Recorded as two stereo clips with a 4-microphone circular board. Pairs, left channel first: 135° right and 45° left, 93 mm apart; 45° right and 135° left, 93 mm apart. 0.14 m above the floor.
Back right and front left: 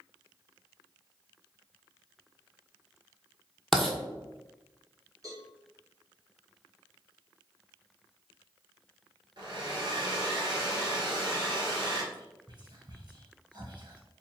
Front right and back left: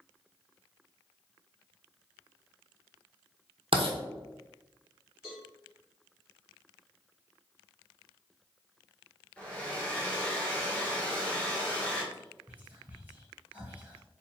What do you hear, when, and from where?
3.7 s writing: 135° left, 1.2 m
5.2 s a cowbell: 50° left, 2 m
9.4 s a hair dryer: 30° left, 1.4 m
12.1 s whispering: 65° left, 1.9 m